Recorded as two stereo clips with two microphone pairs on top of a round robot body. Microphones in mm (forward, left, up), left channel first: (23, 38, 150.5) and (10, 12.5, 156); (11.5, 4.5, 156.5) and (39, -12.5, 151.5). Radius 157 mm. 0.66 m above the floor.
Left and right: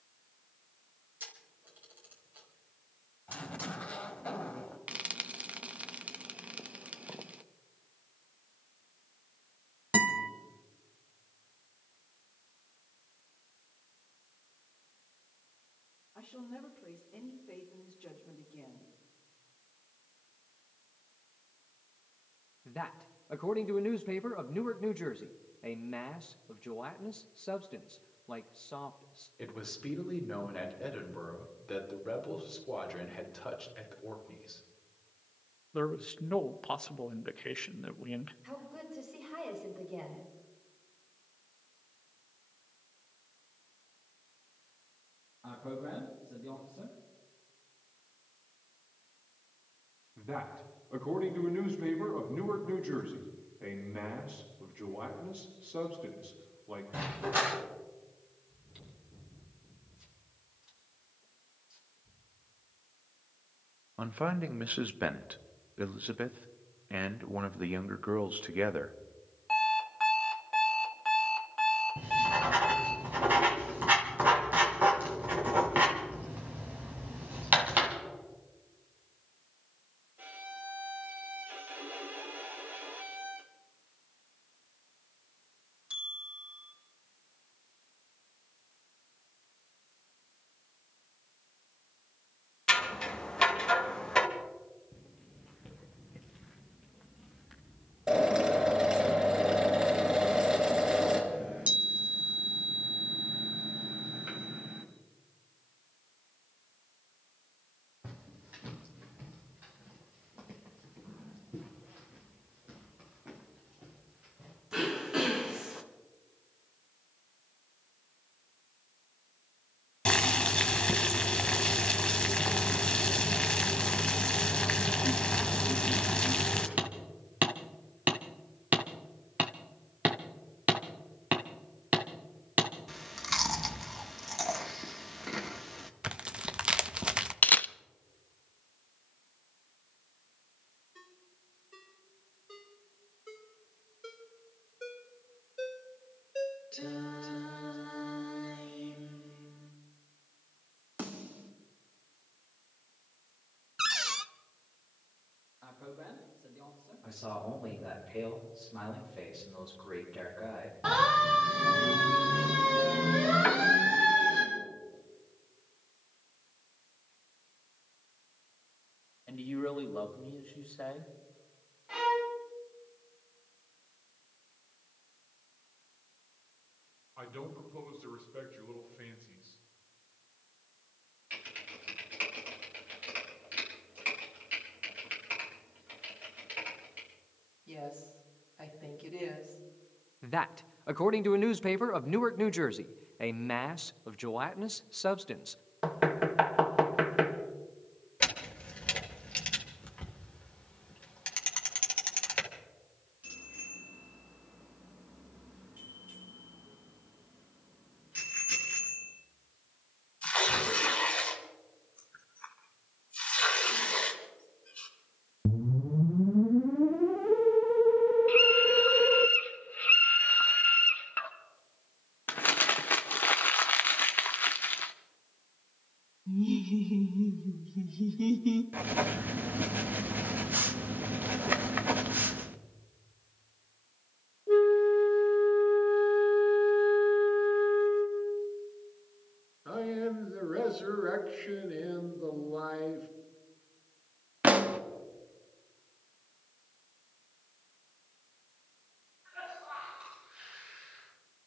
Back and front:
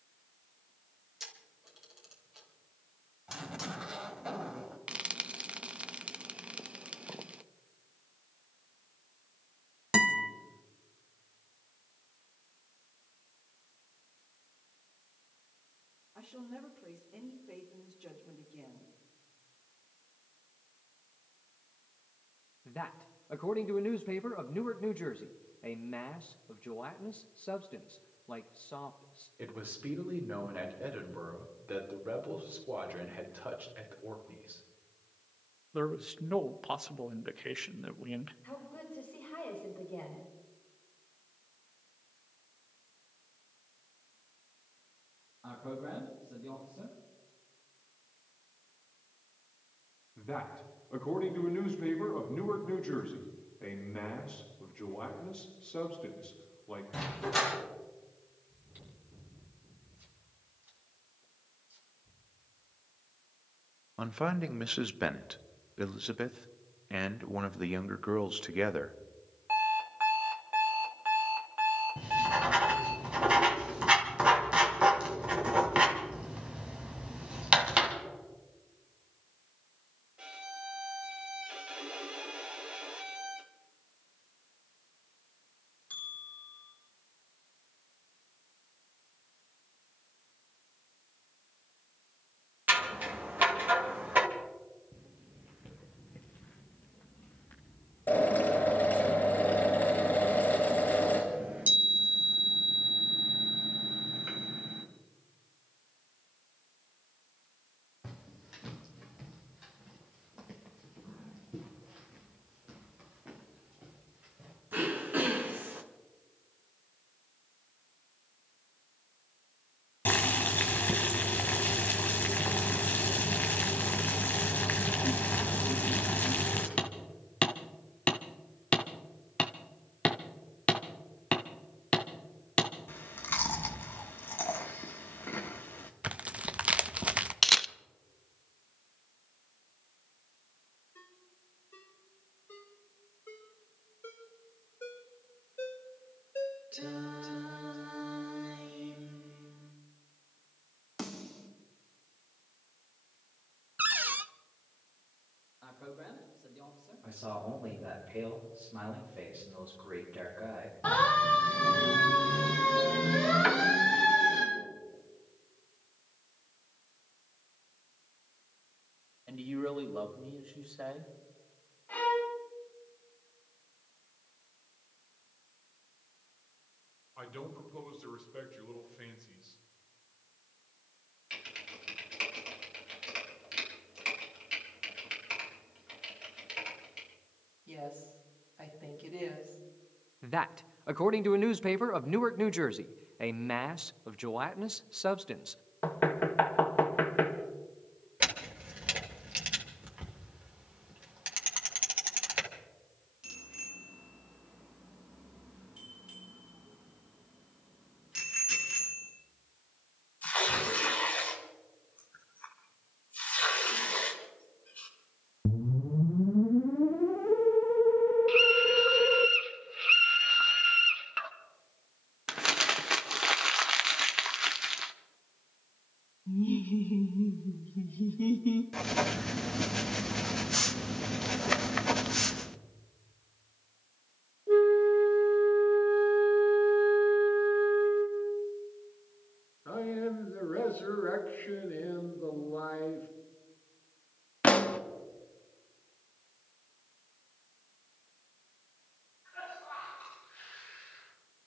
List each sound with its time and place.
1.2 s a camera shutter: 105° right, 3.5 m
3.3 s a zipper: 25° left, 3.5 m
4.9 s frying: 75° right, 0.7 m
9.9 s a guitar: 95° right, 3 m
16.1 s a woman speaking: 15° left, 3 m
22.6 s a man speaking: 105° left, 0.9 m
29.4 s a man speaking: 10° right, 2.5 m
35.7 s a man speaking: 25° left, 0.7 m
38.4 s a woman speaking: 170° left, 3 m
45.4 s a man speaking: 80° right, 6.5 m
50.2 s a man speaking: 140° right, 2.5 m
56.9 s a dog barking: 125° right, 8.5 m
58.5 s chewing: 55° right, 9 m
64.0 s a man speaking: 90° right, 0.8 m
69.5 s an alarm clock: 20° right, 1.7 m
72.0 s writing: 95° right, 1.5 m
80.2 s a violin: 95° right, 0.6 m
85.9 s a bell: 175° right, 4.5 m
92.7 s scissors: 5° right, 2.5 m
94.9 s footsteps: 35° right, 0.9 m; by 99.1 s 160° left, 2.5 m
98.1 s a drill: 175° left, 4.5 m
101.3 s a chime: 70° right, 2.5 m
108.0 s footsteps: 110° right, 3 m; by 114.6 s 80° right, 6 m
114.7 s throat clearing: 50° right, 2 m
120.0 s boiling: 120° left, 1.4 m
126.8 s hammering: 155° right, 0.7 m
132.9 s chewing: 150° left, 1.0 m
136.0 s tearing paper: 60° right, 0.7 m
137.4 s a camera shutter: 55° left, 0.5 m
140.9 s a ringtone: 160° left, 1.9 m
146.7 s singing: straight ahead, 3 m
151.0 s a snare drum: 120° right, 2.5 m
153.8 s a cupboard door: 45° right, 0.7 m
155.6 s a man speaking: 100° right, 5.5 m
157.0 s a man speaking: 45° right, 4.5 m
160.8 s a siren: 165° right, 4.5 m; by 164.4 s 125° right, 7 m
163.4 s a piano: 45° left, 2 m
169.3 s a man speaking: 15° left, 4.5 m
171.9 s a violin: 175° right, 3 m
177.2 s a man speaking: 100° right, 3 m
181.3 s typing on a keyboard: 95° right, 5.5 m
187.7 s a woman speaking: 65° right, 5 m
190.2 s a man speaking: 5° left, 0.7 m
195.8 s knocking: 170° left, 1.3 m
198.2 s a camera shutter: 10° left, 2.5 m
203.2 s a bicycle bell: 100° right, 7.5 m
210.2 s tearing paper: 110° left, 1.2 m
215.4 s a whoosh: 140° left, 0.6 m
218.3 s a scream: 45° left, 1.4 m
222.3 s crumpling: 45° left, 0.6 m
226.3 s laughter: 165° left, 1.3 m
228.7 s writing: 130° right, 0.8 m
234.5 s a flute: 5° left, 1.3 m
239.7 s a man speaking: 165° left, 3 m
244.4 s a pop: 160° right, 0.7 m
249.2 s a cough: 165° right, 9.5 m